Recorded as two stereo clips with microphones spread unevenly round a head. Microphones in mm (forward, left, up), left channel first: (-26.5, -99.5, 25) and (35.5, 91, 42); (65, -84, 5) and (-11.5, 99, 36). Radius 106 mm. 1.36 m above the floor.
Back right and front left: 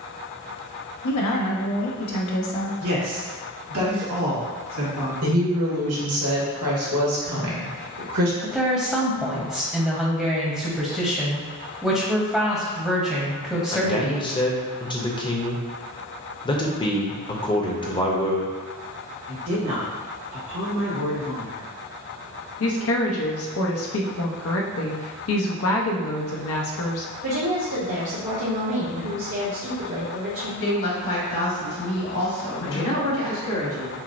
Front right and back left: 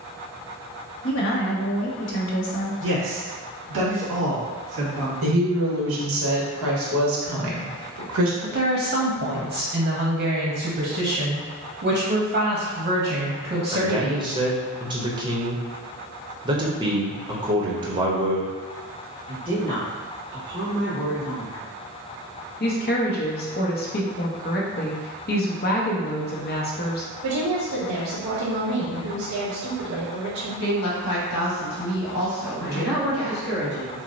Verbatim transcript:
Even I have one, we can turn to a song. The Hebrew illusion said Christ was coming. But there are some points in the Hungarian superstition which were fast verging to Again he absurdity. said unto the king, Let it be according to thy word. I did not, upon my word of honor. These carriages, or to speak more correctly, these wagon loads of Naspers, Virginia stood there supporting Maureen, who stared stupidly at the rich man. Being left five thousand to me also. I do not want to discourage you.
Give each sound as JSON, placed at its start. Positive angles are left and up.
{"t": 1.0, "sound": "a woman speaking", "azimuth_deg": -105, "distance_m": 0.9}
{"t": 2.8, "sound": "a man speaking", "azimuth_deg": 85, "distance_m": 2.0}
{"t": 5.2, "sound": "a woman speaking", "azimuth_deg": 90, "distance_m": 1.2}
{"t": 8.4, "sound": "a woman speaking", "azimuth_deg": 165, "distance_m": 0.8}
{"t": 13.7, "sound": "a man speaking", "azimuth_deg": -175, "distance_m": 0.7}
{"t": 19.3, "sound": "a woman speaking", "azimuth_deg": 50, "distance_m": 1.3}
{"t": 22.6, "sound": "a woman speaking", "azimuth_deg": -110, "distance_m": 0.7}
{"t": 27.2, "sound": "a woman speaking", "azimuth_deg": 100, "distance_m": 1.0}
{"t": 30.6, "sound": "a woman speaking", "azimuth_deg": -90, "distance_m": 1.7}
{"t": 32.6, "sound": "a man speaking", "azimuth_deg": -105, "distance_m": 1.3}